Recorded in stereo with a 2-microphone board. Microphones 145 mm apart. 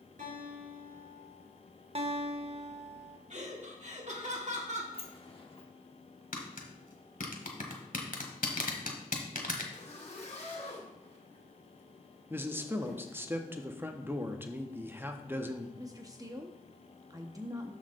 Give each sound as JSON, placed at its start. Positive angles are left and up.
{"t": 0.2, "sound": "a guitar", "side_deg": -65, "distance_m": 3.5}
{"t": 1.9, "sound": "a guitar", "side_deg": -40, "distance_m": 0.8}
{"t": 3.3, "sound": "laughter", "side_deg": -50, "distance_m": 1.6}
{"t": 4.9, "sound": "a sliding door", "side_deg": 40, "distance_m": 0.9}
{"t": 6.3, "sound": "tapping", "side_deg": 65, "distance_m": 1.3}
{"t": 9.7, "sound": "a zipper", "side_deg": 45, "distance_m": 1.7}
{"t": 12.3, "sound": "a man speaking", "side_deg": -15, "distance_m": 0.7}
{"t": 15.8, "sound": "a woman speaking", "side_deg": -25, "distance_m": 0.5}